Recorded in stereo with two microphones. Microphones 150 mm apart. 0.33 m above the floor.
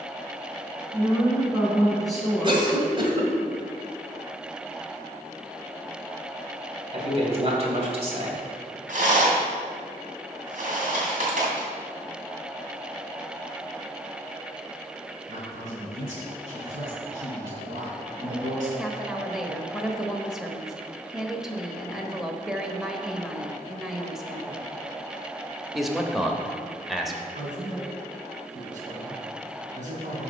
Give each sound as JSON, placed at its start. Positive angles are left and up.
{"t": 0.9, "sound": "a woman speaking", "side_deg": 0, "distance_m": 3.5}
{"t": 2.4, "sound": "a cough", "side_deg": -35, "distance_m": 1.9}
{"t": 6.9, "sound": "a man speaking", "side_deg": -45, "distance_m": 1.9}
{"t": 8.9, "sound": "a rattle", "side_deg": -60, "distance_m": 2.5}
{"t": 15.3, "sound": "a man speaking", "side_deg": -60, "distance_m": 2.5}
{"t": 18.8, "sound": "a woman speaking", "side_deg": 0, "distance_m": 1.0}
{"t": 25.7, "sound": "a man speaking", "side_deg": 0, "distance_m": 0.9}
{"t": 27.3, "sound": "a man speaking", "side_deg": -60, "distance_m": 2.5}